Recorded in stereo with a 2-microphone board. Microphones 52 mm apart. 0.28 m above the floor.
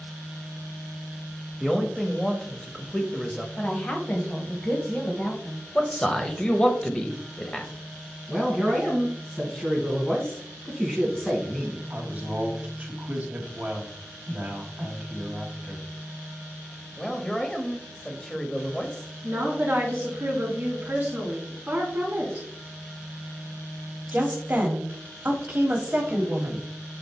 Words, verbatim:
The only thing wanting to complete the But I have been told a good deal about them. "What size do you want to be?" it asked. "Well, here I am," said a cheery little voice, but you shouldn't say your medium. I resolved to quiz him well, now and hereafter. "Well, here I am," said a cheery little voice. "Not that I disapprove of you personally, far from it." Just then up came a second woman.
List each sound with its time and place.
1.6 s a man speaking: 10° left (ahead or behind), 0.9 m
3.6 s a woman speaking: 25° left (ahead or behind), 1.4 m
5.8 s a man speaking: 15° left (ahead or behind), 0.9 m
8.3 s a man speaking: 10° left (ahead or behind), 2.5 m
11.9 s a woman speaking: 30° right (ahead or behind), 2.0 m
17.0 s a man speaking: 15° left (ahead or behind), 1.0 m
19.2 s a woman speaking: 35° right (ahead or behind), 2.5 m
24.1 s a woman speaking: 35° right (ahead or behind), 1.4 m